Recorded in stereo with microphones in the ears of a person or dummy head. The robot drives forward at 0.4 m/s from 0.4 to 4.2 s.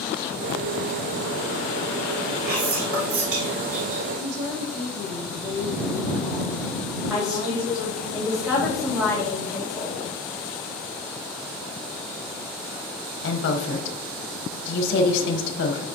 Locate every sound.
2.5 s whispering: 85° right, 1.9 m; by 4.0 s 75° right (ahead or behind), 2 m
4.1 s a woman speaking: 80° right, 3 m
7.1 s a woman speaking: 15° right (ahead or behind), 2 m
13.2 s a woman speaking: 60° left (ahead or behind), 1.4 m